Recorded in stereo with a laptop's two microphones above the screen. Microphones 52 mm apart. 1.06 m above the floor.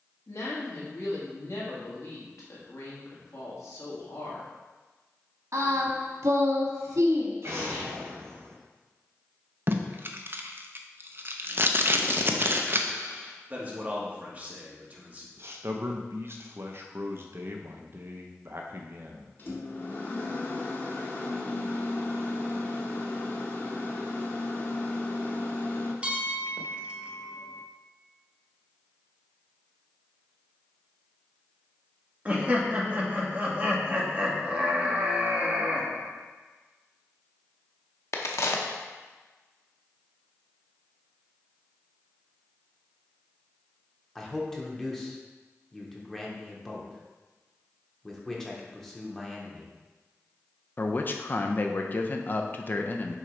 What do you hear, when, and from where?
0.3 s a woman speaking: 70° left (ahead or behind), 1.9 m
5.5 s singing: 75° right (ahead or behind), 1.2 m
7.4 s an explosion: 55° right (ahead or behind), 1.4 m
9.7 s tape being pulled: 45° right (ahead or behind), 0.6 m
13.5 s a man speaking: 30° right (ahead or behind), 1.8 m
15.4 s a man speaking: 50° right (ahead or behind), 0.7 m
19.4 s a microwave: 40° left (ahead or behind), 1.8 m
26.0 s a bell: 20° right (ahead or behind), 0.7 m
32.2 s laughter: 25° right (ahead or behind), 1.8 m
38.1 s a crack: 65° left (ahead or behind), 0.8 m
44.1 s a man speaking: 10° left (ahead or behind), 0.9 m
50.8 s a man speaking: 35° left (ahead or behind), 0.7 m